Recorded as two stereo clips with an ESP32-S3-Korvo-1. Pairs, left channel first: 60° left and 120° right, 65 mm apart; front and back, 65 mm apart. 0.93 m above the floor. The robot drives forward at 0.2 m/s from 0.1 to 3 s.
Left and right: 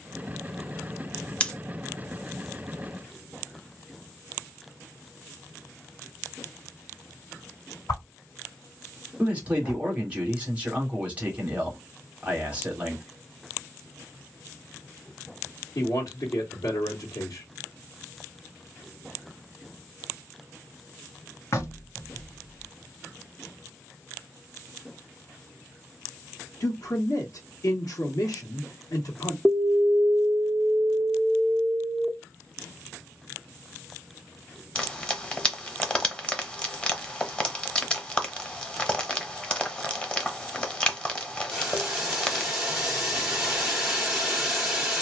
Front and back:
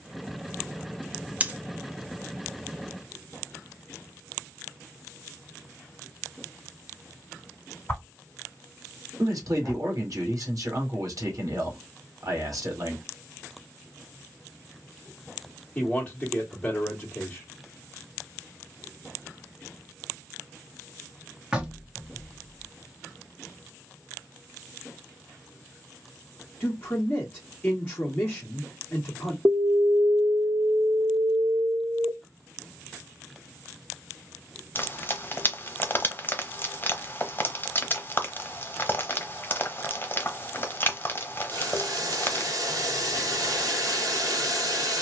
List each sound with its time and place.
1.4 s scissors: 125° left, 0.6 m; by 1.5 s 130° left, 0.6 m
7.9 s a whoosh: 65° left, 1.5 m
9.2 s a man speaking: 175° left, 1.7 m
15.8 s a man speaking: 75° left, 1.3 m
21.5 s knocking: 100° left, 0.9 m
26.6 s a man speaking: 70° left, 1.2 m
29.4 s an alarm: 165° left, 1.4 m
34.8 s frying: straight ahead, 0.8 m
41.5 s boiling: 165° left, 1.4 m